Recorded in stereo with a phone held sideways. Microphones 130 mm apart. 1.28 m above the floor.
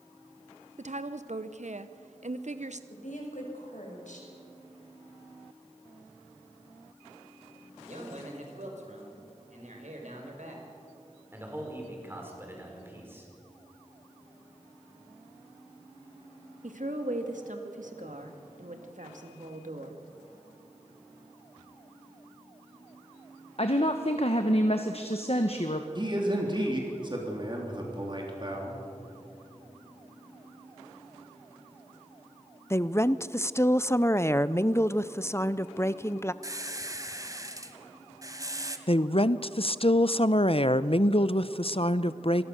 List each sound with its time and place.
0.8 s a woman speaking: 65° right (ahead or behind), 0.9 m
2.9 s a woman speaking: 75° left (ahead or behind), 6 m
7.8 s a man speaking: 65° right (ahead or behind), 5 m
11.3 s a man speaking: 15° right (ahead or behind), 5 m
16.6 s a woman speaking: 75° right (ahead or behind), 2.5 m
23.6 s a woman speaking: 50° left (ahead or behind), 1.1 m
25.9 s a man speaking: 35° right (ahead or behind), 3 m
32.7 s a woman speaking: 20° left (ahead or behind), 0.5 m
36.4 s a squeak: 25° right (ahead or behind), 1.3 m
38.9 s a woman speaking: 45° left (ahead or behind), 0.6 m